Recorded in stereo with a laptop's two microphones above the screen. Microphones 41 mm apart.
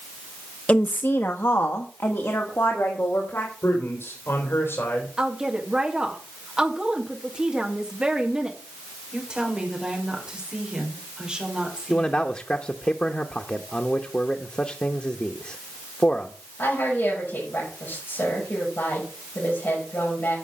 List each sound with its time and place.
0.7 s a woman speaking: 30° left (ahead or behind), 0.7 m; by 3.5 s 80° left, 3 m
3.6 s a man speaking: 75° left (ahead or behind), 3 m
5.2 s a woman speaking: 15° right (ahead or behind), 1.6 m
9.1 s a woman speaking: 15° right (ahead or behind), 3.5 m
11.9 s a man speaking: 30° left (ahead or behind), 0.9 m
16.6 s a woman speaking: 60° left (ahead or behind), 6 m